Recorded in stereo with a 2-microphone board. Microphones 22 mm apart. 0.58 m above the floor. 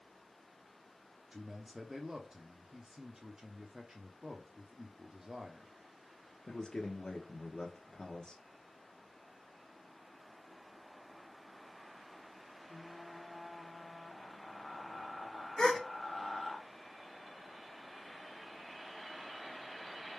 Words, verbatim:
Two men said they loved him, and he seemed to return the affection of both with equal desire. It was getting late when we left the palace.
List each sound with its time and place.
1.3 s a man speaking: 20° right (ahead or behind), 0.7 m
6.5 s a man speaking: 30° left (ahead or behind), 0.8 m
12.7 s frying: 10° left (ahead or behind), 1.0 m
15.6 s a gasp: 25° left (ahead or behind), 0.9 m